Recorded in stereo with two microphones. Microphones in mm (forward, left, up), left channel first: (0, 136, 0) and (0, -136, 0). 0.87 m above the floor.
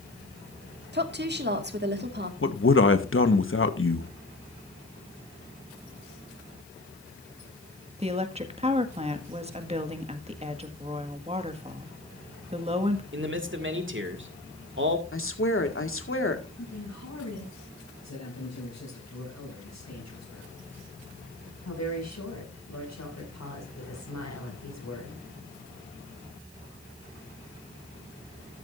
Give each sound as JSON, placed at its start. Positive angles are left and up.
{"t": 0.9, "sound": "a woman speaking", "side_deg": -40, "distance_m": 1.9}
{"t": 2.4, "sound": "a man speaking", "side_deg": 50, "distance_m": 1.2}
{"t": 8.0, "sound": "a woman speaking", "side_deg": -25, "distance_m": 1.6}
{"t": 13.1, "sound": "a man speaking", "side_deg": -45, "distance_m": 2.0}
{"t": 15.1, "sound": "a woman speaking", "side_deg": 50, "distance_m": 2.0}
{"t": 16.6, "sound": "a man speaking", "side_deg": 75, "distance_m": 7.0}
{"t": 21.6, "sound": "a woman speaking", "side_deg": 75, "distance_m": 6.5}